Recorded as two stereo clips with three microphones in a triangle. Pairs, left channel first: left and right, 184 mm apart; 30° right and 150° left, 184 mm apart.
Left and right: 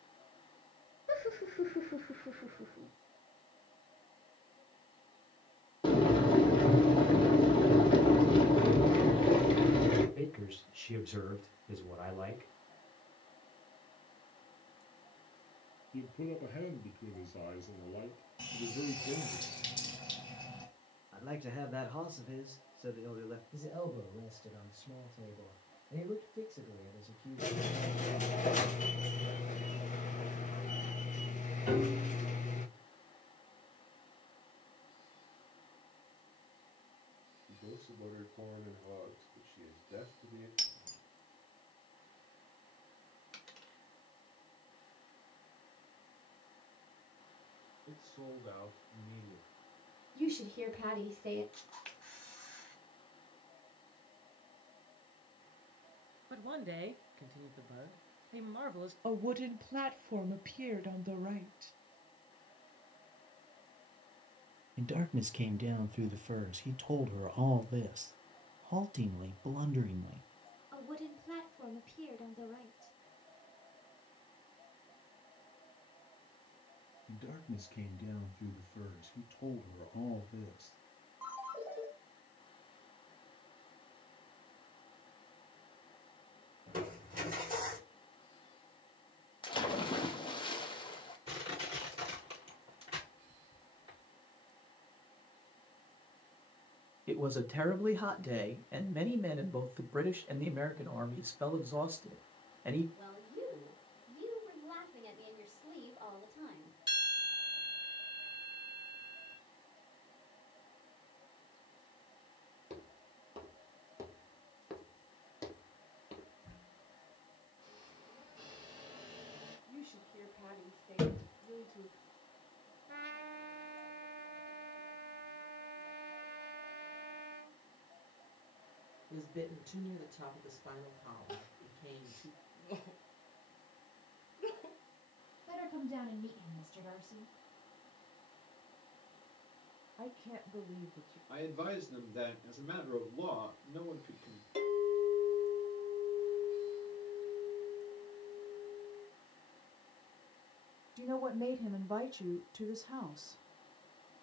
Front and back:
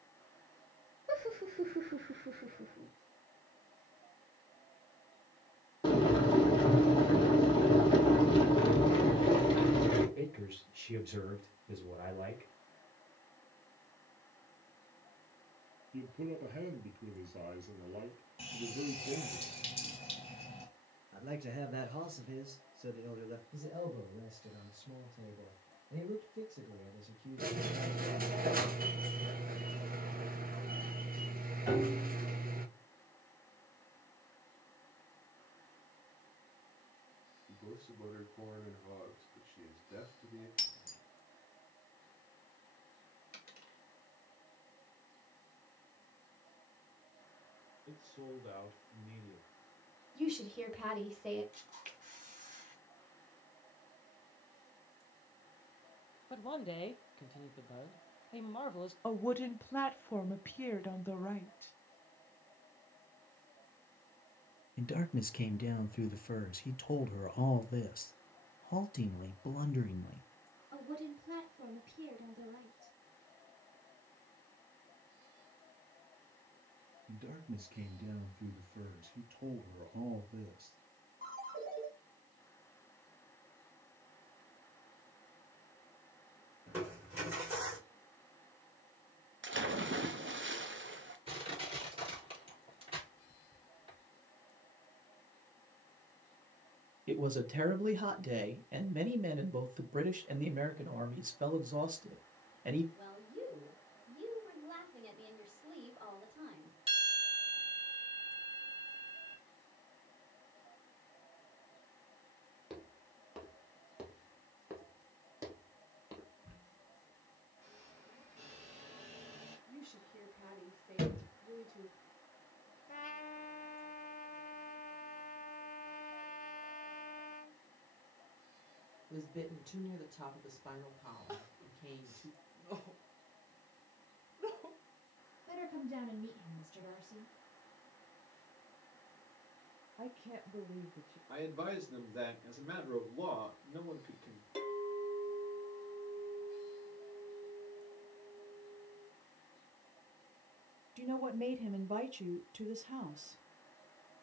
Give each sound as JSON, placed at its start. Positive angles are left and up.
{"t": 1.1, "sound": "laughter", "azimuth_deg": 80, "distance_m": 0.9}
{"t": 5.8, "sound": "boiling", "azimuth_deg": 30, "distance_m": 1.3}
{"t": 10.2, "sound": "a man speaking", "azimuth_deg": -175, "distance_m": 2.0}
{"t": 15.9, "sound": "a man speaking", "azimuth_deg": 120, "distance_m": 0.8}
{"t": 18.4, "sound": "a running tap", "azimuth_deg": 25, "distance_m": 1.5}
{"t": 21.1, "sound": "a man speaking", "azimuth_deg": -170, "distance_m": 1.1}
{"t": 23.5, "sound": "a man speaking", "azimuth_deg": -165, "distance_m": 1.4}
{"t": 27.4, "sound": "a squeak", "azimuth_deg": 125, "distance_m": 0.6}
{"t": 31.7, "sound": "a piano", "azimuth_deg": -135, "distance_m": 3.5}
{"t": 37.5, "sound": "a man speaking", "azimuth_deg": -125, "distance_m": 2.5}
{"t": 40.6, "sound": "breaking glass", "azimuth_deg": -55, "distance_m": 0.8}
{"t": 43.3, "sound": "a dropped coin", "azimuth_deg": 180, "distance_m": 1.9}
{"t": 47.9, "sound": "a man speaking", "azimuth_deg": -160, "distance_m": 2.0}
{"t": 50.1, "sound": "a woman speaking", "azimuth_deg": -125, "distance_m": 2.0}
{"t": 51.5, "sound": "a camera shutter", "azimuth_deg": 170, "distance_m": 1.7}
{"t": 56.3, "sound": "a man speaking", "azimuth_deg": -95, "distance_m": 0.6}
{"t": 59.0, "sound": "a woman speaking", "azimuth_deg": -110, "distance_m": 0.6}
{"t": 64.8, "sound": "a man speaking", "azimuth_deg": -50, "distance_m": 0.6}
{"t": 70.7, "sound": "a woman speaking", "azimuth_deg": 180, "distance_m": 2.5}
{"t": 77.1, "sound": "a man speaking", "azimuth_deg": 115, "distance_m": 0.8}
{"t": 81.2, "sound": "a ringtone", "azimuth_deg": -170, "distance_m": 1.5}
{"t": 86.7, "sound": "crushing", "azimuth_deg": -130, "distance_m": 3.0}
{"t": 89.4, "sound": "a splash", "azimuth_deg": 155, "distance_m": 0.7}
{"t": 91.3, "sound": "crushing", "azimuth_deg": -150, "distance_m": 3.0}
{"t": 97.1, "sound": "a woman speaking", "azimuth_deg": -170, "distance_m": 0.8}
{"t": 102.9, "sound": "a woman speaking", "azimuth_deg": -145, "distance_m": 2.5}
{"t": 106.9, "sound": "a bell", "azimuth_deg": -150, "distance_m": 3.0}
{"t": 112.7, "sound": "footsteps", "azimuth_deg": -115, "distance_m": 1.9}
{"t": 116.4, "sound": "a squeak", "azimuth_deg": -155, "distance_m": 1.8}
{"t": 119.7, "sound": "a woman speaking", "azimuth_deg": -170, "distance_m": 2.5}
{"t": 121.0, "sound": "a thud", "azimuth_deg": 175, "distance_m": 2.5}
{"t": 122.9, "sound": "a trumpet", "azimuth_deg": -75, "distance_m": 0.6}
{"t": 129.1, "sound": "a woman speaking", "azimuth_deg": -120, "distance_m": 1.7}
{"t": 131.3, "sound": "crying", "azimuth_deg": 80, "distance_m": 0.8}
{"t": 135.5, "sound": "a woman speaking", "azimuth_deg": -160, "distance_m": 1.9}
{"t": 140.0, "sound": "a woman speaking", "azimuth_deg": -155, "distance_m": 0.6}
{"t": 141.3, "sound": "a man speaking", "azimuth_deg": -135, "distance_m": 2.5}
{"t": 144.6, "sound": "a clink", "azimuth_deg": -150, "distance_m": 2.5}
{"t": 151.0, "sound": "a woman speaking", "azimuth_deg": -160, "distance_m": 0.7}